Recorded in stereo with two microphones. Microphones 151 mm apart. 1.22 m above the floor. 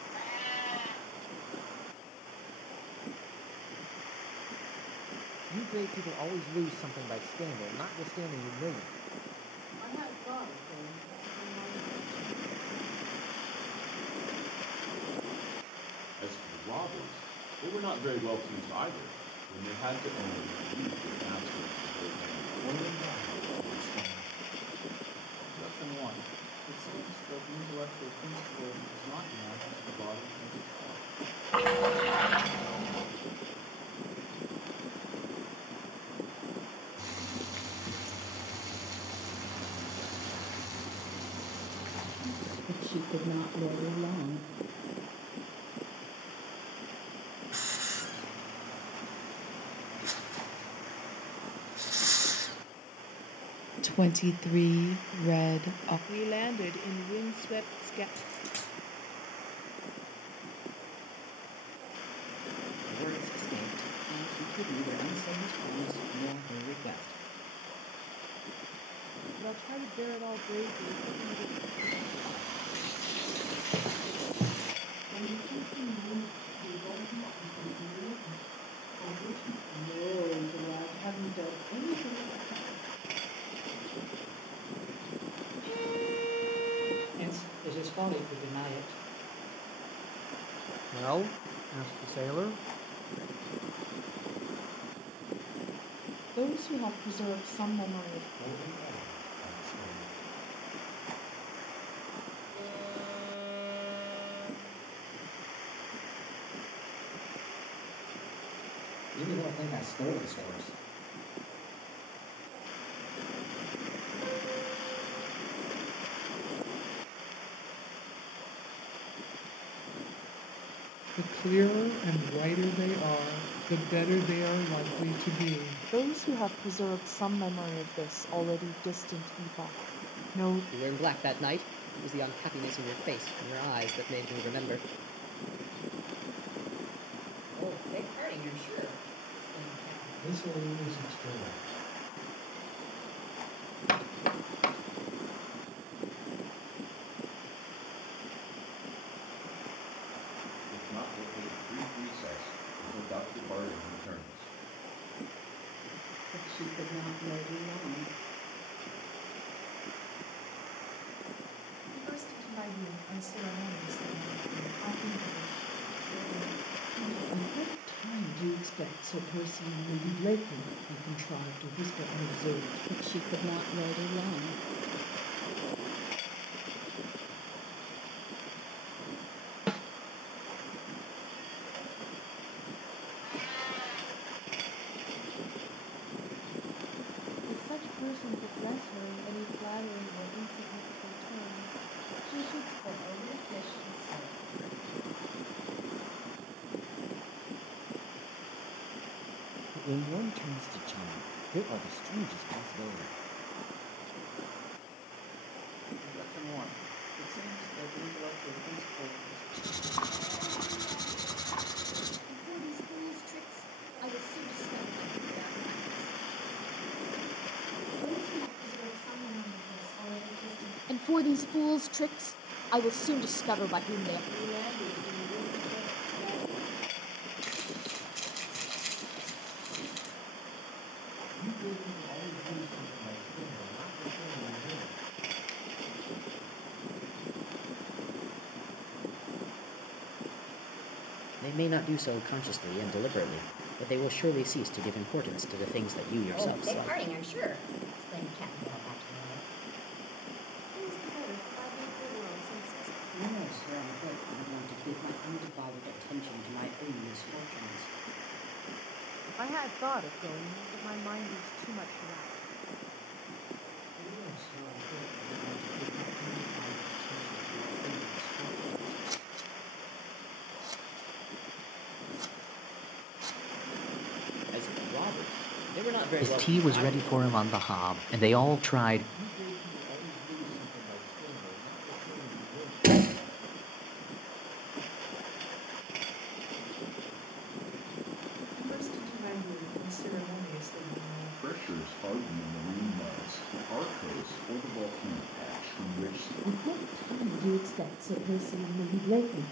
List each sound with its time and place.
0.1 s a cat meowing: 50° left (ahead or behind), 3 m
5.5 s a man speaking: 25° right (ahead or behind), 0.8 m
9.8 s a woman speaking: 30° right (ahead or behind), 3.5 m
16.2 s a man speaking: 35° right (ahead or behind), 3 m
22.6 s a man speaking: 35° right (ahead or behind), 3 m
25.4 s a man speaking: 20° right (ahead or behind), 3 m
31.5 s a splash: 5° left (ahead or behind), 8 m
37.0 s boiling: 20° right (ahead or behind), 4.5 m
42.7 s a woman speaking: 55° right (ahead or behind), 1.2 m
47.5 s a hiss: 20° right (ahead or behind), 4 m
53.8 s a woman speaking: 55° left (ahead or behind), 0.6 m
56.1 s a woman speaking: 60° left (ahead or behind), 0.6 m
58.2 s a dropped coin: 15° left (ahead or behind), 5.5 m
62.9 s a man speaking: 60° left (ahead or behind), 1.6 m
69.4 s a woman speaking: 55° right (ahead or behind), 1.0 m
71.8 s a running tap: 20° left (ahead or behind), 5.5 m
73.7 s footsteps: 45° right (ahead or behind), 1.9 m
75.1 s a woman speaking: 20° left (ahead or behind), 7.5 m
79.7 s a woman speaking: 45° left (ahead or behind), 2.5 m
85.6 s a violin: 55° left (ahead or behind), 2.5 m
87.2 s a man speaking: 45° right (ahead or behind), 3 m
90.9 s a man speaking: 10° right (ahead or behind), 1.0 m
96.4 s a woman speaking: 30° left (ahead or behind), 1.9 m
98.4 s a man speaking: 80° left, 2.5 m
102.5 s a violin: 25° right (ahead or behind), 5 m
109.2 s a man speaking: 30° left (ahead or behind), 2.5 m
114.2 s a piano: 10° right (ahead or behind), 7.5 m
121.2 s a woman speaking: 65° left (ahead or behind), 1.0 m
125.9 s a woman speaking: 15° left (ahead or behind), 0.6 m
130.7 s a man speaking: 60° right (ahead or behind), 0.9 m
137.6 s a woman speaking: 55° right (ahead or behind), 5.5 m
140.2 s a man speaking: 5° right (ahead or behind), 6 m
143.9 s knocking: 60° left (ahead or behind), 1.7 m
150.7 s a man speaking: 20° right (ahead or behind), 3 m
156.3 s a woman speaking: 10° right (ahead or behind), 3 m
161.9 s a woman speaking: 25° right (ahead or behind), 5.5 m
164.8 s a woman speaking: 15° left (ahead or behind), 6.5 m
167.3 s a woman speaking: 60° left (ahead or behind), 1.8 m
172.9 s a woman speaking: 50° right (ahead or behind), 0.8 m
179.7 s a snare drum: 5° right (ahead or behind), 0.6 m
183.2 s a cat meowing: 10° right (ahead or behind), 6.5 m
187.5 s a woman speaking: 35° left (ahead or behind), 2.5 m
192.8 s a woman speaking: 10° right (ahead or behind), 6.5 m
199.8 s a man speaking: 45° right (ahead or behind), 0.9 m
206.0 s a man speaking: 20° right (ahead or behind), 2.5 m
209.5 s cutlery clinking: 25° left (ahead or behind), 0.9 m
212.3 s a woman speaking: 70° right (ahead or behind), 2.5 m
218.0 s a woman speaking: 25° left (ahead or behind), 8 m
220.9 s a woman speaking: 25° left (ahead or behind), 0.6 m
224.3 s a woman speaking: 40° right (ahead or behind), 2.5 m
227.4 s crumpling: centre (ahead or behind), 8.5 m
231.4 s a man speaking: 15° right (ahead or behind), 7.5 m
235.5 s a finger snap: 60° left (ahead or behind), 2 m
241.4 s a man speaking: 60° left (ahead or behind), 1.0 m
246.3 s a woman speaking: 5° left (ahead or behind), 4.5 m
250.8 s a woman speaking: 20° right (ahead or behind), 3.5 m
253.1 s a woman speaking: 60° right (ahead or behind), 2.5 m
259.4 s a woman speaking: 20° right (ahead or behind), 0.8 m
264.0 s a woman speaking: 45° right (ahead or behind), 4 m
269.1 s scissors: 25° right (ahead or behind), 0.9 m
274.5 s a man speaking: 60° right (ahead or behind), 1.2 m
276.2 s a man speaking: 10° left (ahead or behind), 0.7 m
279.1 s a man speaking: 75° right (ahead or behind), 1.9 m
282.8 s a door slam: 65° right (ahead or behind), 0.9 m
288.6 s a woman speaking: 80° right, 4 m
291.4 s a man speaking: 15° right (ahead or behind), 2.5 m
296.4 s a woman speaking: 45° right (ahead or behind), 1.5 m